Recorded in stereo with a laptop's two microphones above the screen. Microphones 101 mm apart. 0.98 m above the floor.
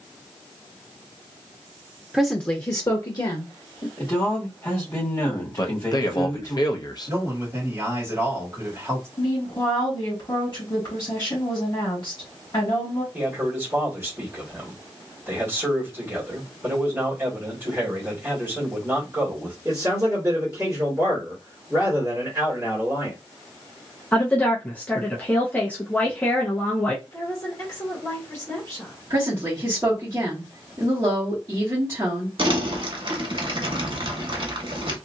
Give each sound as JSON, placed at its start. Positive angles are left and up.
{"t": 2.1, "sound": "a woman speaking", "side_deg": -5, "distance_m": 0.5}
{"t": 4.0, "sound": "a man speaking", "side_deg": 30, "distance_m": 1.6}
{"t": 5.6, "sound": "a man speaking", "side_deg": 40, "distance_m": 0.6}
{"t": 7.1, "sound": "a man speaking", "side_deg": -25, "distance_m": 2.0}
{"t": 9.2, "sound": "a woman speaking", "side_deg": 45, "distance_m": 1.5}
{"t": 13.1, "sound": "a man speaking", "side_deg": -25, "distance_m": 1.6}
{"t": 19.6, "sound": "a man speaking", "side_deg": -15, "distance_m": 1.8}
{"t": 24.1, "sound": "a woman speaking", "side_deg": 15, "distance_m": 0.6}
{"t": 27.1, "sound": "a woman speaking", "side_deg": 30, "distance_m": 1.7}
{"t": 29.1, "sound": "a woman speaking", "side_deg": -25, "distance_m": 1.3}
{"t": 32.4, "sound": "crumpling", "side_deg": -55, "distance_m": 1.2}